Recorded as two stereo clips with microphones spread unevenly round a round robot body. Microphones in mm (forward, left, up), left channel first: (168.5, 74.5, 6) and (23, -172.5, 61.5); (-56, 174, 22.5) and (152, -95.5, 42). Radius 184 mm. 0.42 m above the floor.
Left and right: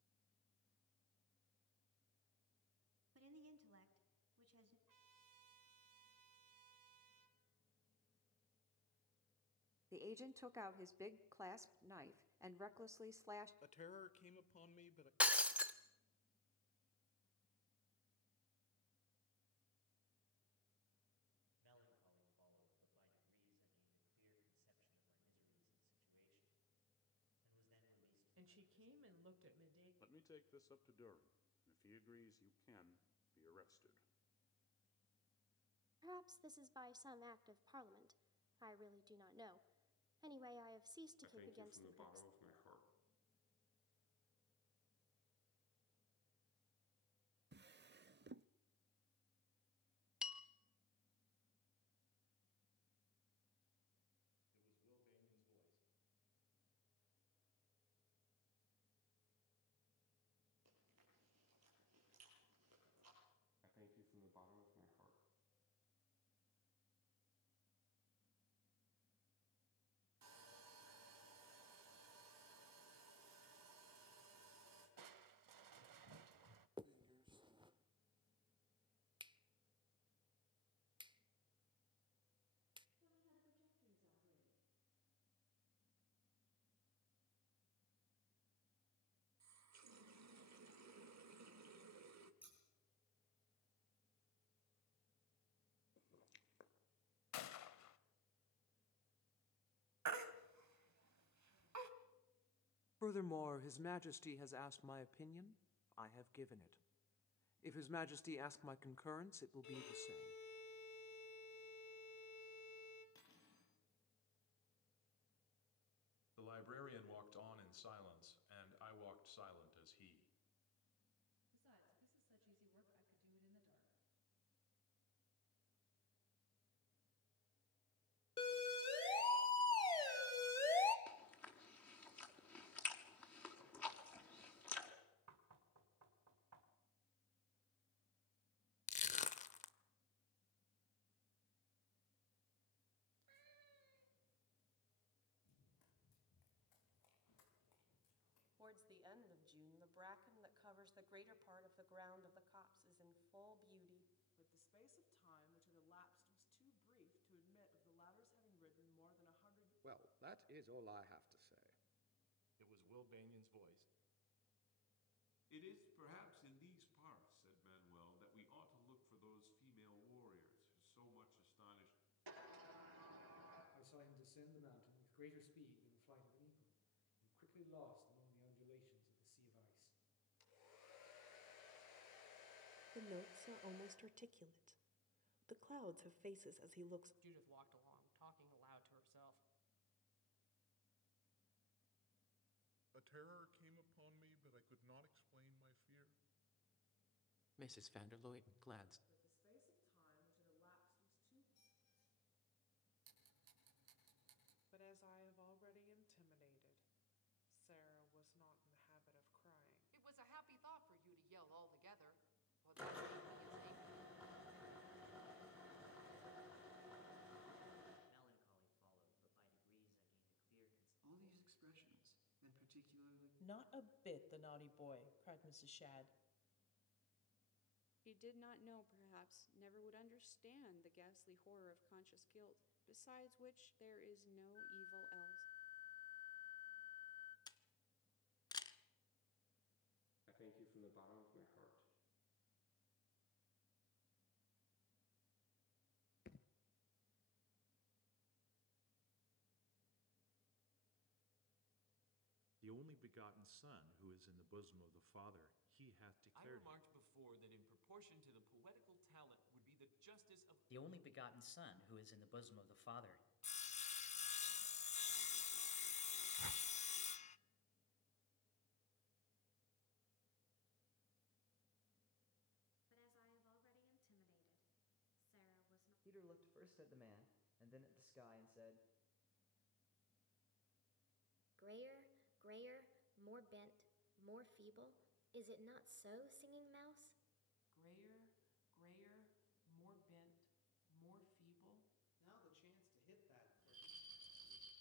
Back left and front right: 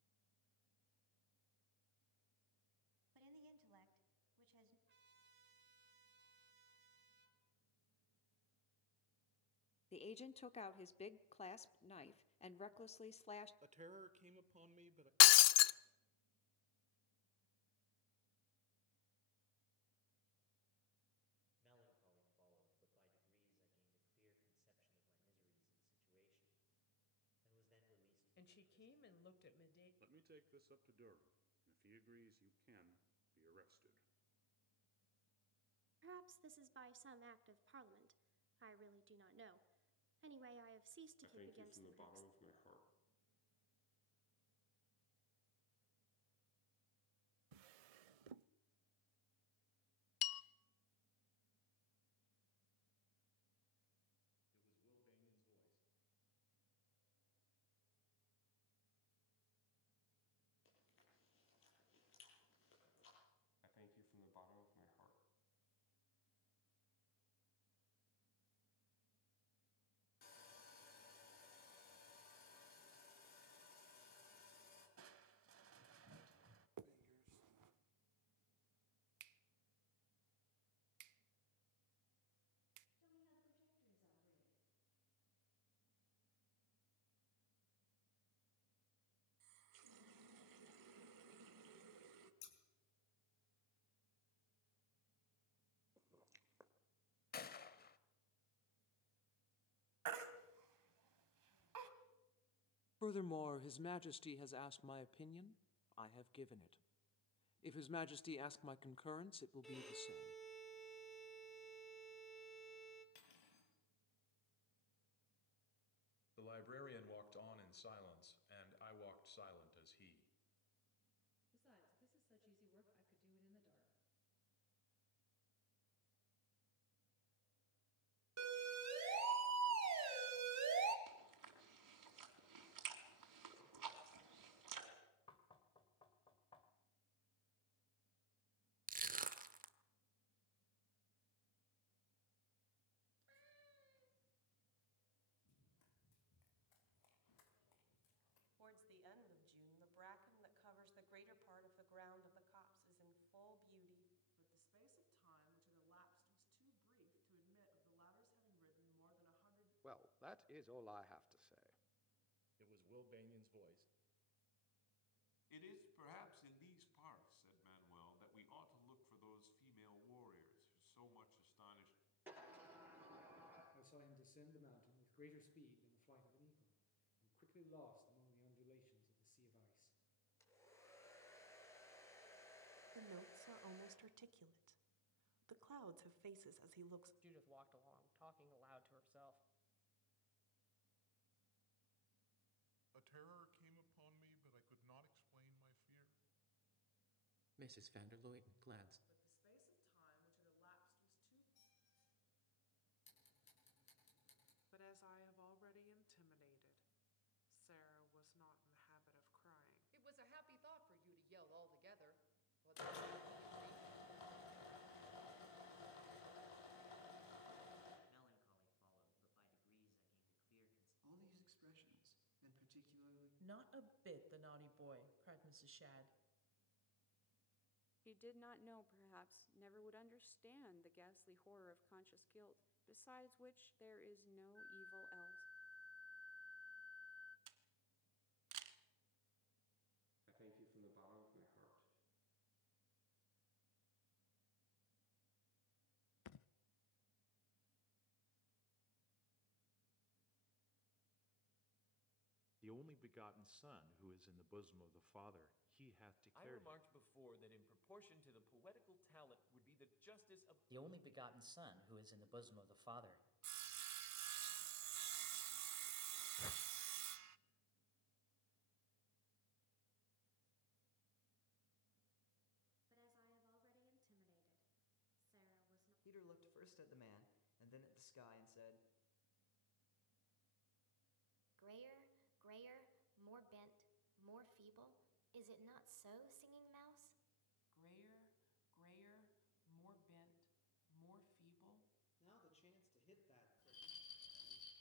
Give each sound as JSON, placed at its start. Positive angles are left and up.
{"t": 3.1, "sound": "a woman speaking", "azimuth_deg": -85, "distance_m": 3.5}
{"t": 4.9, "sound": "a trumpet", "azimuth_deg": -115, "distance_m": 4.0}
{"t": 9.9, "sound": "a woman speaking", "azimuth_deg": 145, "distance_m": 1.2}
{"t": 13.6, "sound": "a man speaking", "azimuth_deg": 15, "distance_m": 1.6}
{"t": 15.2, "sound": "breaking glass", "azimuth_deg": 145, "distance_m": 0.7}
{"t": 21.6, "sound": "a man speaking", "azimuth_deg": -140, "distance_m": 9.5}
{"t": 28.4, "sound": "a woman speaking", "azimuth_deg": -175, "distance_m": 1.7}
{"t": 30.0, "sound": "a man speaking", "azimuth_deg": 0, "distance_m": 1.4}
{"t": 36.0, "sound": "a woman speaking", "azimuth_deg": -35, "distance_m": 1.4}
{"t": 41.2, "sound": "a man speaking", "azimuth_deg": 55, "distance_m": 5.0}
{"t": 47.5, "sound": "a drawer", "azimuth_deg": -60, "distance_m": 0.6}
{"t": 50.2, "sound": "a bell", "azimuth_deg": 140, "distance_m": 0.9}
{"t": 54.5, "sound": "a man speaking", "azimuth_deg": 80, "distance_m": 9.5}
{"t": 60.6, "sound": "chewing", "azimuth_deg": -175, "distance_m": 7.5}
{"t": 63.6, "sound": "a man speaking", "azimuth_deg": 155, "distance_m": 2.5}
{"t": 70.2, "sound": "sawing", "azimuth_deg": -170, "distance_m": 4.5}
{"t": 75.0, "sound": "crushing", "azimuth_deg": -110, "distance_m": 1.0}
{"t": 76.8, "sound": "a finger snap", "azimuth_deg": -40, "distance_m": 0.9}
{"t": 83.0, "sound": "a woman speaking", "azimuth_deg": 165, "distance_m": 9.5}
{"t": 89.4, "sound": "a running tap", "azimuth_deg": -90, "distance_m": 1.5}
{"t": 92.4, "sound": "scissors", "azimuth_deg": 150, "distance_m": 4.5}
{"t": 96.0, "sound": "a pop", "azimuth_deg": 30, "distance_m": 1.8}
{"t": 97.3, "sound": "a gunshot", "azimuth_deg": 65, "distance_m": 1.4}
{"t": 100.0, "sound": "a baby crying", "azimuth_deg": -95, "distance_m": 2.0}
{"t": 103.0, "sound": "a woman speaking", "azimuth_deg": 90, "distance_m": 0.7}
{"t": 109.6, "sound": "a violin", "azimuth_deg": 40, "distance_m": 4.0}
{"t": 113.2, "sound": "cutlery clinking", "azimuth_deg": 140, "distance_m": 7.0}
{"t": 116.4, "sound": "a man speaking", "azimuth_deg": 70, "distance_m": 3.0}
{"t": 121.5, "sound": "a woman speaking", "azimuth_deg": -145, "distance_m": 8.0}
{"t": 128.4, "sound": "a siren", "azimuth_deg": -10, "distance_m": 6.0}
{"t": 131.1, "sound": "chewing", "azimuth_deg": -20, "distance_m": 4.5}
{"t": 135.3, "sound": "knocking", "azimuth_deg": -160, "distance_m": 1.9}
{"t": 138.9, "sound": "crushing", "azimuth_deg": 10, "distance_m": 1.5}
{"t": 143.2, "sound": "a cat meowing", "azimuth_deg": -110, "distance_m": 4.5}
{"t": 145.4, "sound": "running footsteps", "azimuth_deg": 90, "distance_m": 8.5}
{"t": 148.6, "sound": "a woman speaking", "azimuth_deg": -40, "distance_m": 3.0}
{"t": 154.4, "sound": "a woman speaking", "azimuth_deg": -5, "distance_m": 4.5}
{"t": 159.8, "sound": "a man speaking", "azimuth_deg": -145, "distance_m": 0.8}
{"t": 162.6, "sound": "a man speaking", "azimuth_deg": -115, "distance_m": 1.7}
{"t": 165.5, "sound": "a man speaking", "azimuth_deg": 110, "distance_m": 4.0}
{"t": 172.3, "sound": "a sliding door", "azimuth_deg": -140, "distance_m": 8.5}
{"t": 173.7, "sound": "a man speaking", "azimuth_deg": 60, "distance_m": 8.0}
{"t": 180.4, "sound": "a hair dryer", "azimuth_deg": 45, "distance_m": 5.5}
{"t": 182.9, "sound": "a woman speaking", "azimuth_deg": -55, "distance_m": 1.5}
{"t": 187.2, "sound": "a woman speaking", "azimuth_deg": -140, "distance_m": 1.6}
{"t": 192.9, "sound": "a man speaking", "azimuth_deg": -70, "distance_m": 1.6}
{"t": 197.6, "sound": "a woman speaking", "azimuth_deg": -15, "distance_m": 1.5}
{"t": 199.1, "sound": "a woman speaking", "azimuth_deg": 140, "distance_m": 6.5}
{"t": 201.6, "sound": "a squeak", "azimuth_deg": 110, "distance_m": 9.0}
{"t": 203.1, "sound": "ticking", "azimuth_deg": -160, "distance_m": 6.0}
{"t": 204.7, "sound": "a woman speaking", "azimuth_deg": 110, "distance_m": 1.8}
{"t": 209.9, "sound": "a woman speaking", "azimuth_deg": -115, "distance_m": 2.0}
{"t": 212.8, "sound": "a drill", "azimuth_deg": 155, "distance_m": 9.0}
{"t": 218.1, "sound": "a man speaking", "azimuth_deg": 85, "distance_m": 6.0}
{"t": 221.0, "sound": "a man speaking", "azimuth_deg": -95, "distance_m": 4.5}
{"t": 223.4, "sound": "a woman speaking", "azimuth_deg": 0, "distance_m": 2.5}
{"t": 228.1, "sound": "a woman speaking", "azimuth_deg": 50, "distance_m": 1.2}
{"t": 234.6, "sound": "a flute", "azimuth_deg": 40, "distance_m": 1.1}
{"t": 237.5, "sound": "a camera shutter", "azimuth_deg": -20, "distance_m": 1.6}
{"t": 240.3, "sound": "a man speaking", "azimuth_deg": 10, "distance_m": 6.0}
{"t": 246.2, "sound": "a thud", "azimuth_deg": 130, "distance_m": 0.5}
{"t": 252.6, "sound": "a man speaking", "azimuth_deg": -140, "distance_m": 1.0}
{"t": 256.4, "sound": "a man speaking", "azimuth_deg": -150, "distance_m": 1.8}
{"t": 260.7, "sound": "a man speaking", "azimuth_deg": 25, "distance_m": 2.5}
{"t": 263.4, "sound": "sawing", "azimuth_deg": -10, "distance_m": 0.8}
{"t": 266.4, "sound": "a whoosh", "azimuth_deg": -155, "distance_m": 0.7}
{"t": 272.9, "sound": "a woman speaking", "azimuth_deg": 25, "distance_m": 6.5}
{"t": 276.1, "sound": "a man speaking", "azimuth_deg": 150, "distance_m": 1.7}
{"t": 281.6, "sound": "a woman speaking", "azimuth_deg": -70, "distance_m": 2.0}
{"t": 287.7, "sound": "a woman speaking", "azimuth_deg": 100, "distance_m": 3.5}
{"t": 292.2, "sound": "a man speaking", "azimuth_deg": 55, "distance_m": 9.0}
{"t": 293.6, "sound": "a rattle", "azimuth_deg": 180, "distance_m": 8.0}